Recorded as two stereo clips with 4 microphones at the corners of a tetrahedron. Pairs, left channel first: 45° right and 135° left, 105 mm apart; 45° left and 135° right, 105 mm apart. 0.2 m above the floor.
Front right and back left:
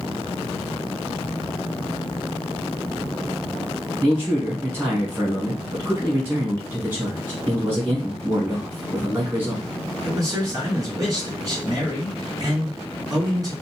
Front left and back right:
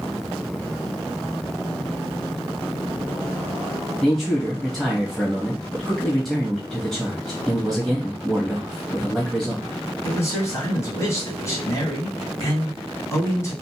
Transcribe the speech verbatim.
The intruder retired for a moment, but quickly returned to the charge, and was again warned off with a like result. It was Sir Simon's wish that we should marry, and owing to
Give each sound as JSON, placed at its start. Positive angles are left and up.
{"t": 4.0, "sound": "a man speaking", "azimuth_deg": 125, "distance_m": 1.0}
{"t": 10.0, "sound": "a man speaking", "azimuth_deg": 95, "distance_m": 1.9}